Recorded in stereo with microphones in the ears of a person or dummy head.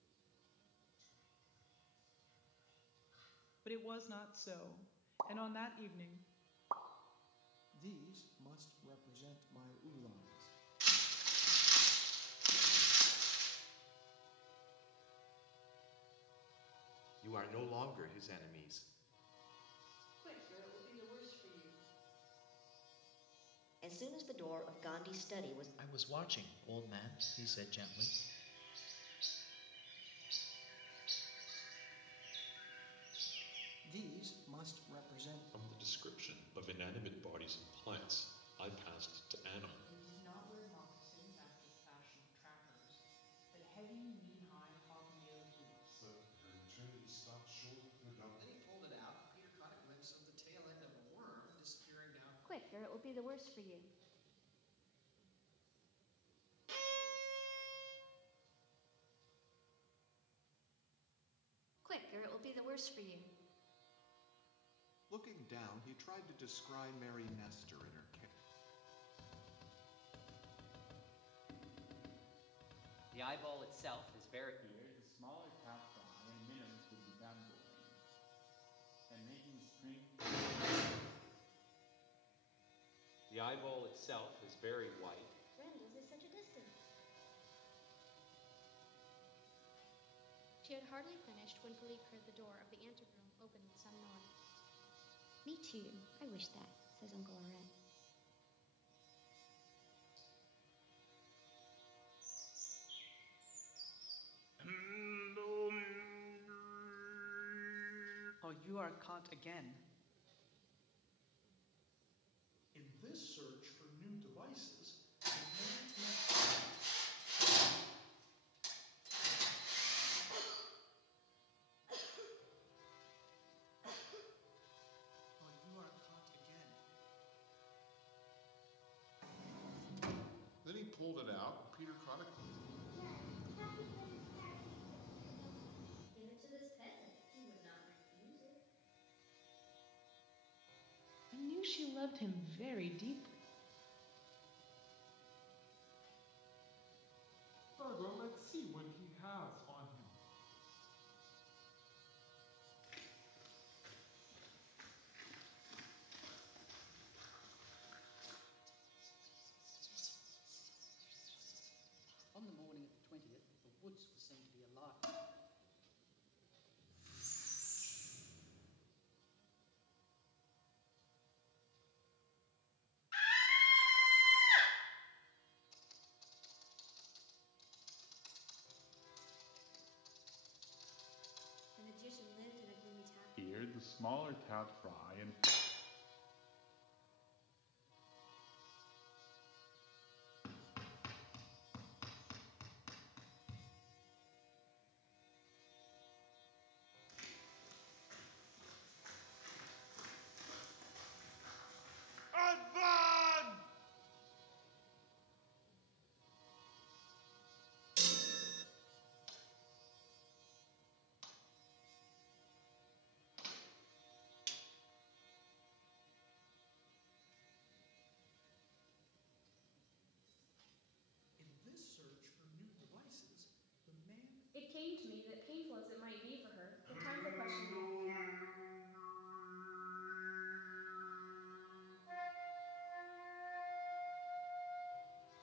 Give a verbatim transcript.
But it was not so, and on that evening, these must represent my oolongs. You are no longer his enemies. Quick, or it will be the worse for you. As soon as the door of Gandhi's study was... I was watching, old man, he said gently. These must represent... From the description of inanimate bodies and plants, I passed to animal. He did not wear moccasins after the fashion of trappers, but heavy, knee-high, hobnailed boots. But her trade stopped short of the double. Then he pulled it out, and Peter caught a glimpse of the tail end of a worm disappearing down... Quick, or it will be the worse for you. Quick, or it will be the worse for you. Looking down, he tried to descry Mary Nestor in her cave. The eyeball itself is very... Here, the smaller cat's eye and minnows would be bambooing, and making string... The eyeball itself is very white. Brenda's is such a distance. She had hardly finished when Philippe heard the door of the anteroom open with some noise. Me too. I wish that, says Uncle Aurette. Oh, you are caught again. In this search for new devices, oh, you are caught again. Then he pulled it out, and Peter caught a... Give it to this peasant. He would not refuse it. I knew she loved him very deeply. Well, let's see what he has on him. On the morning of the twentieth, the woods were seen to be alive. The magician lived in a gloomy town. Here, the smaller cat cry and... Search for new devices, the man... It came to me that painful as it might be for her, the time for questioning...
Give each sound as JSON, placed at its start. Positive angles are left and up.
{"t": 1.0, "sound": "whispering", "side_deg": -15, "distance_m": 6.0}
{"t": 3.6, "sound": "a woman speaking", "side_deg": 15, "distance_m": 0.6}
{"t": 5.2, "sound": "a pop", "side_deg": -50, "distance_m": 0.6}
{"t": 7.7, "sound": "a man speaking", "side_deg": -20, "distance_m": 0.7}
{"t": 10.8, "sound": "crumpling", "side_deg": -60, "distance_m": 1.9}
{"t": 17.2, "sound": "a man speaking", "side_deg": 35, "distance_m": 0.7}
{"t": 20.2, "sound": "a woman speaking", "side_deg": -15, "distance_m": 4.0}
{"t": 23.8, "sound": "a woman speaking", "side_deg": 0, "distance_m": 1.1}
{"t": 25.8, "sound": "a man speaking", "side_deg": 50, "distance_m": 0.8}
{"t": 27.2, "sound": "a bird", "side_deg": -60, "distance_m": 3.5}
{"t": 33.8, "sound": "a man speaking", "side_deg": -15, "distance_m": 1.0}
{"t": 35.5, "sound": "a man speaking", "side_deg": -35, "distance_m": 1.3}
{"t": 39.9, "sound": "a woman speaking", "side_deg": 5, "distance_m": 2.5}
{"t": 46.0, "sound": "a man speaking", "side_deg": -40, "distance_m": 5.5}
{"t": 48.4, "sound": "a man speaking", "side_deg": -85, "distance_m": 3.0}
{"t": 52.5, "sound": "a woman speaking", "side_deg": 5, "distance_m": 0.5}
{"t": 56.7, "sound": "a violin", "side_deg": -70, "distance_m": 0.8}
{"t": 61.9, "sound": "a woman speaking", "side_deg": -70, "distance_m": 1.1}
{"t": 65.1, "sound": "a man speaking", "side_deg": 30, "distance_m": 0.6}
{"t": 67.3, "sound": "tapping", "side_deg": 0, "distance_m": 1.2}
{"t": 73.1, "sound": "a man speaking", "side_deg": -5, "distance_m": 1.0}
{"t": 74.6, "sound": "a man speaking", "side_deg": -15, "distance_m": 1.2}
{"t": 80.2, "sound": "a rattle", "side_deg": -20, "distance_m": 5.0}
{"t": 83.3, "sound": "a man speaking", "side_deg": 25, "distance_m": 0.9}
{"t": 85.6, "sound": "a woman speaking", "side_deg": 15, "distance_m": 1.2}
{"t": 90.6, "sound": "a woman speaking", "side_deg": 0, "distance_m": 0.8}
{"t": 95.5, "sound": "a woman speaking", "side_deg": 0, "distance_m": 0.5}
{"t": 100.2, "sound": "a clink", "side_deg": -15, "distance_m": 6.0}
{"t": 102.2, "sound": "a bird", "side_deg": -70, "distance_m": 4.5}
{"t": 104.6, "sound": "singing", "side_deg": -40, "distance_m": 0.6}
{"t": 108.4, "sound": "a man speaking", "side_deg": 5, "distance_m": 0.7}
{"t": 112.7, "sound": "a man speaking", "side_deg": -5, "distance_m": 3.0}
{"t": 115.2, "sound": "a drill", "side_deg": -70, "distance_m": 6.5}
{"t": 120.3, "sound": "a cough", "side_deg": -40, "distance_m": 1.1}
{"t": 125.4, "sound": "a man speaking", "side_deg": -85, "distance_m": 1.6}
{"t": 129.2, "sound": "a sliding door", "side_deg": -55, "distance_m": 1.1}
{"t": 130.6, "sound": "a man speaking", "side_deg": -80, "distance_m": 1.2}
{"t": 132.4, "sound": "a child speaking", "side_deg": 20, "distance_m": 0.9}
{"t": 136.1, "sound": "a woman speaking", "side_deg": -5, "distance_m": 3.5}
{"t": 141.3, "sound": "a woman speaking", "side_deg": -5, "distance_m": 0.6}
{"t": 147.8, "sound": "a man speaking", "side_deg": 10, "distance_m": 2.0}
{"t": 152.8, "sound": "footsteps", "side_deg": 0, "distance_m": 1.7}
{"t": 158.7, "sound": "whispering", "side_deg": -35, "distance_m": 1.3}
{"t": 162.3, "sound": "a man speaking", "side_deg": 15, "distance_m": 0.9}
{"t": 165.0, "sound": "dishes clattering", "side_deg": -65, "distance_m": 2.0}
{"t": 166.8, "sound": "a squeak", "side_deg": -45, "distance_m": 4.5}
{"t": 173.1, "sound": "a scream", "side_deg": 25, "distance_m": 1.2}
{"t": 175.7, "sound": "typing on a keyboard", "side_deg": -5, "distance_m": 1.3}
{"t": 181.8, "sound": "a woman speaking", "side_deg": -50, "distance_m": 1.6}
{"t": 183.4, "sound": "a man speaking", "side_deg": 20, "distance_m": 0.5}
{"t": 185.4, "sound": "breaking glass", "side_deg": -25, "distance_m": 2.0}
{"t": 190.4, "sound": "hammering", "side_deg": 15, "distance_m": 2.0}
{"t": 197.1, "sound": "footsteps", "side_deg": -60, "distance_m": 3.5}
{"t": 202.3, "sound": "a shout", "side_deg": -45, "distance_m": 0.8}
{"t": 208.0, "sound": "a chime", "side_deg": -50, "distance_m": 0.5}
{"t": 209.3, "sound": "a drawer", "side_deg": -45, "distance_m": 2.5}
{"t": 214.5, "sound": "a snare drum", "side_deg": -55, "distance_m": 0.9}
{"t": 221.4, "sound": "a man speaking", "side_deg": -45, "distance_m": 1.8}
{"t": 224.5, "sound": "a woman speaking", "side_deg": -15, "distance_m": 1.4}
{"t": 226.8, "sound": "singing", "side_deg": -50, "distance_m": 6.5}
{"t": 232.1, "sound": "a flute", "side_deg": 0, "distance_m": 1.7}